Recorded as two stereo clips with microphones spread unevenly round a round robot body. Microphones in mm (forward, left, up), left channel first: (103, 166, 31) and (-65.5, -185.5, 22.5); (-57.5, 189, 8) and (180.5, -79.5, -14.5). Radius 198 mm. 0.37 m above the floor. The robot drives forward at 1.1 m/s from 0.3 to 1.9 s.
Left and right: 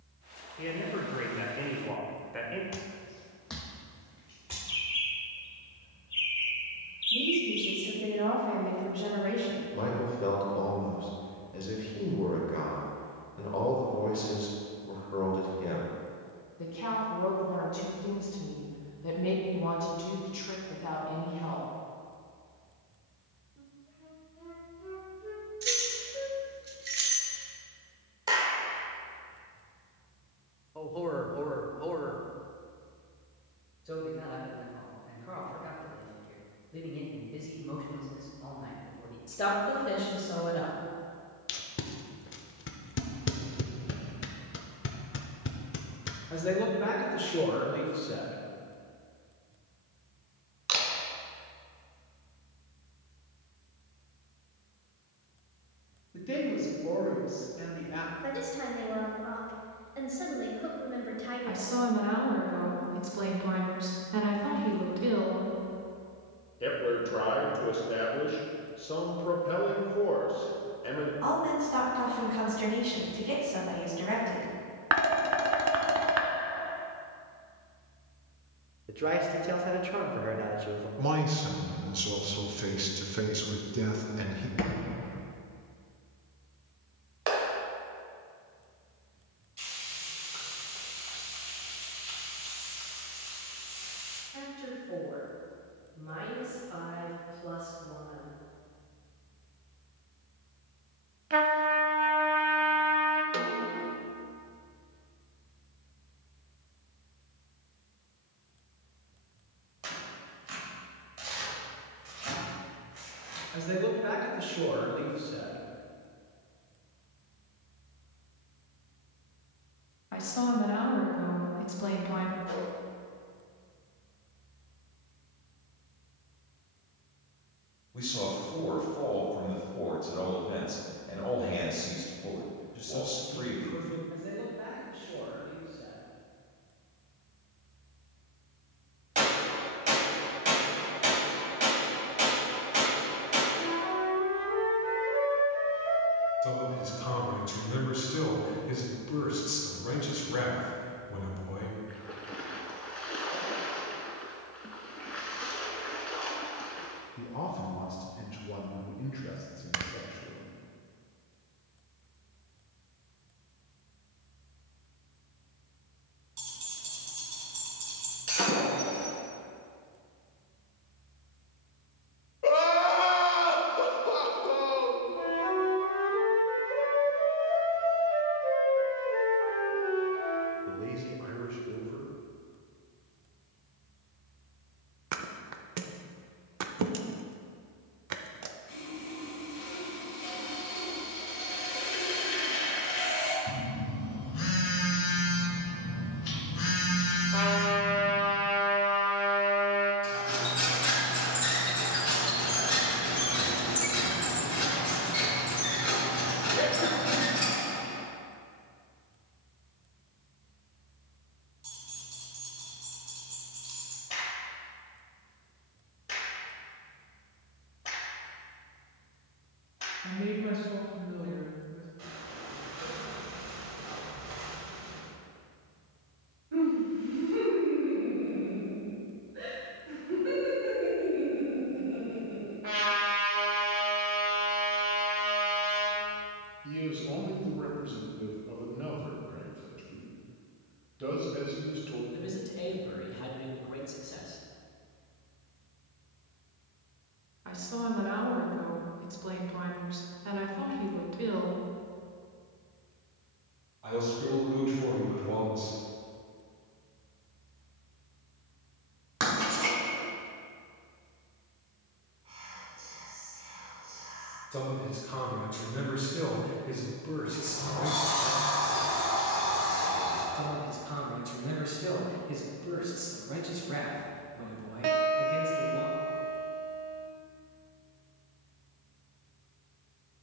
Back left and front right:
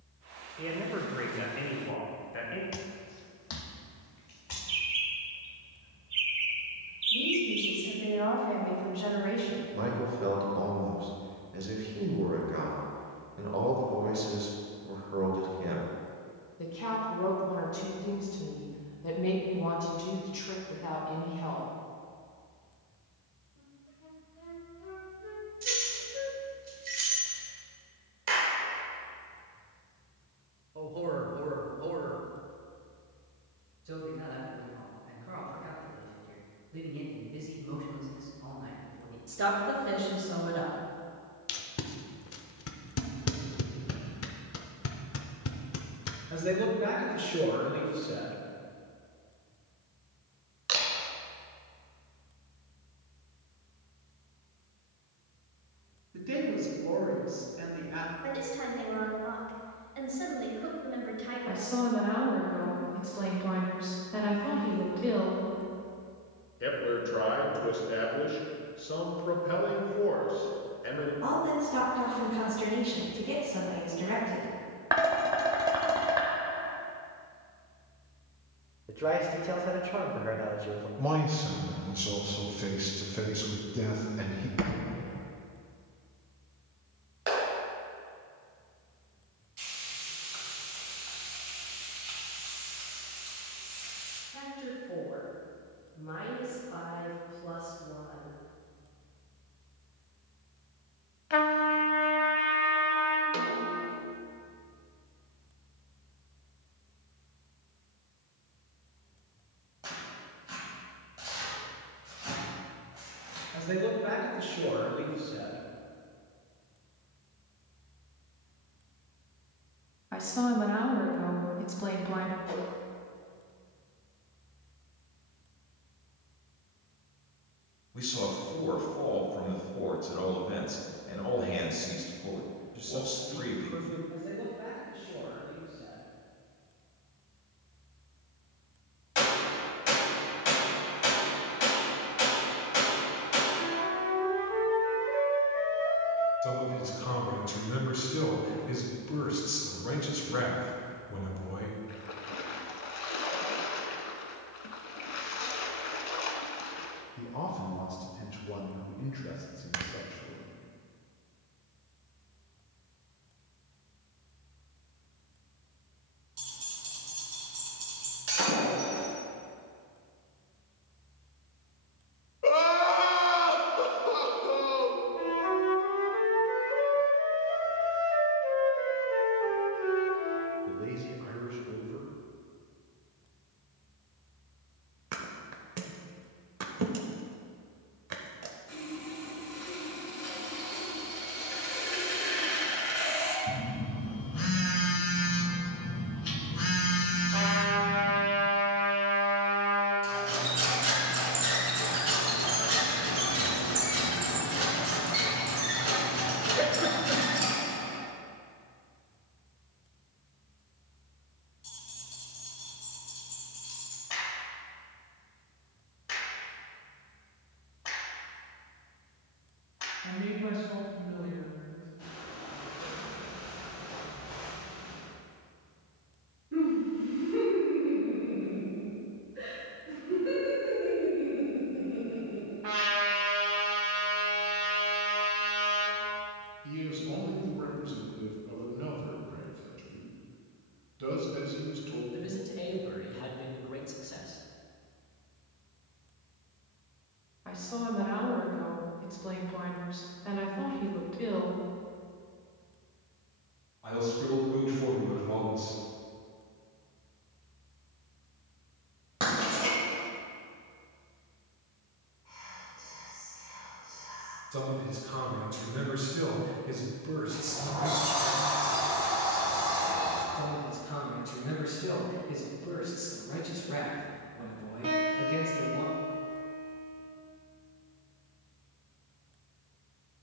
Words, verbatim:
And never break down any law that any These pieces have been in our family for generations. Michael felt almost as if he were a god, and all the voices were hurled at him. The cat wrote one or two things to me that made me want to do the trick without any help. Oh, horror, horror, horror. So they got out really hot, and Carl forgot to leave it here, leaving it in busy motionlessness all night before he stuffed the fish and sew it up. As they looked back at the shore, Leif said, "The day was glorious, and the apple..." By this time they were on the rock, and suddenly Hook remembered Tiger. I saw him an hour ago, explained Rynders, and I thought he looked ill. Kepler tried to establish some propelling force. Emin- All men stalked off in consternation to get somebody as directed. The driest details had a charm for her now that she was... My son was also face to face with death, and he... Chapter four. Minus five plus one. As they looked back at the shore, Leif said, I saw him an hour ago, explained Rynders. We saw four fall from the thwarts at all events, and all hands ceased pulling. Such three people. Perfect. As they looked back at the shore, Leif said, Some of his comrades remember still his bursts of righteous wrath when a boy. He often wants to pinch one who interests him sexually. The lazy Irish rover. I made myself familiar with... He is only the representative of another Craig Fletcherby. Does as he was told. The visit to Aylesbury had been a great success. I saw him an hour ago, explained Rynders, and I thought he looked ill. I'll scribble a note for you at once. Some of his comrades remember still his bursts of righteous wrath. Some of his comrades remember still his bursts of righteous wrath when a boy against the one.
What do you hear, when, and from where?
0.6 s a man speaking: 15° left, 1.4 m; by 2.6 s 155° left, 1.2 m
2.7 s footsteps: 110° left, 0.7 m; by 4.6 s 170° left, 2.5 m
4.7 s a bird: 10° right, 0.9 m
7.1 s a woman speaking: 175° left, 2 m
9.7 s a man speaking: straight ahead, 1.5 m
16.6 s a woman speaking: 100° left, 1.2 m
23.6 s a flute: 155° left, 2 m
25.6 s keys jangling: 85° right, 0.7 m
28.3 s a clap: 45° right, 1.0 m
30.8 s a man speaking: 25° right, 0.9 m
33.9 s a man speaking: 25° right, 1.8 m
39.3 s a woman speaking: 5° right, 1.5 m
41.5 s tape being pulled: 105° left, 0.6 m
46.3 s a man speaking: 15° right, 1.6 m
50.7 s a camera shutter: 65° right, 1.4 m
56.1 s a woman speaking: 10° right, 2 m
58.2 s a woman speaking: 35° right, 2 m
61.5 s a woman speaking: 140° right, 1.0 m
66.6 s a man speaking: 125° left, 1.2 m
71.2 s a woman speaking: 125° right, 3 m
74.9 s dishes clattering: 115° right, 0.6 m
78.9 s a man speaking: 110° right, 0.8 m
81.0 s a man speaking: 125° right, 1.0 m
84.6 s a thud: straight ahead, 1.5 m
87.3 s a clap: 105° right, 1.6 m
89.6 s frying: 45° right, 2.5 m
94.3 s a woman speaking: 155° right, 2.5 m
101.3 s a trumpet: 175° left, 0.6 m
103.3 s a snare drum: 70° right, 0.6 m
109.8 s tearing paper: 125° right, 1.8 m
113.5 s a man speaking: 90° right, 1.7 m
120.1 s a woman speaking: 45° left, 1.9 m
122.5 s a whoosh: 120° left, 1.9 m
127.9 s a man speaking: 140° left, 2 m
132.8 s a man speaking: 20° left, 1.6 m
134.1 s a man speaking: 125° right, 1.3 m
139.2 s a gunshot: 175° left, 2 m
143.5 s a flute: 70° right, 2.5 m
146.4 s a man speaking: 95° left, 1.8 m
151.9 s a splash: 150° left, 0.8 m
157.2 s a man speaking: 100° left, 0.9 m
159.7 s snoring: 75° right, 0.5 m
166.4 s keys jangling: 90° right, 2.5 m
168.3 s breaking glass: 45° right, 2.5 m
172.4 s crying: 90° left, 0.8 m
175.2 s a flute: 140° left, 1.3 m
180.7 s a man speaking: 85° right, 1.1 m
185.1 s a thud: 85° right, 0.6 m
188.7 s sawing: 50° left, 2.5 m
193.5 s a phone buzzing: 100° left, 1.6 m
197.3 s a trumpet: 30° right, 3 m
200.0 s cutlery clinking: 20° right, 3 m
206.6 s a giggle: 30° left, 1.4 m
211.6 s keys jangling: 165° right, 2.5 m
214.1 s a crack: 135° left, 1.6 m
220.0 s a woman speaking: 50° right, 3 m
222.0 s breathing: 145° right, 1.4 m
226.5 s laughter: 110° right, 3 m
232.6 s a trumpet: 50° right, 3 m
236.6 s a man speaking: 30° right, 2 m
242.1 s a man speaking: 95° left, 1.6 m
247.4 s a woman speaking: 135° right, 1.3 m
253.8 s a man speaking: 145° right, 2.5 m
259.2 s writing: 115° right, 2 m
262.2 s whispering: 160° right, 0.8 m
264.5 s a man speaking: 20° right, 1.8 m
267.3 s a sliding door: 35° left, 2 m
270.4 s a man speaking: 155° right, 2 m
274.8 s a guitar: 125° right, 1.0 m